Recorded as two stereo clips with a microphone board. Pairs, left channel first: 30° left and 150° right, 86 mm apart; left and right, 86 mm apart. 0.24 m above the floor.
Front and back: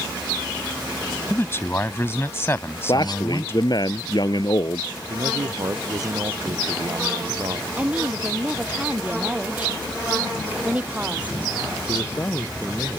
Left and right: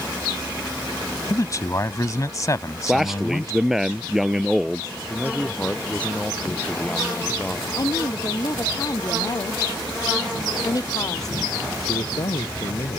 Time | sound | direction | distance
1.3 | a man speaking | 75° left | ?
2.9 | a man speaking | 5° right | ?
5.1 | a man speaking | 165° left | ?
7.8 | a woman speaking | 135° left | ?
11.9 | a man speaking | 85° left | ?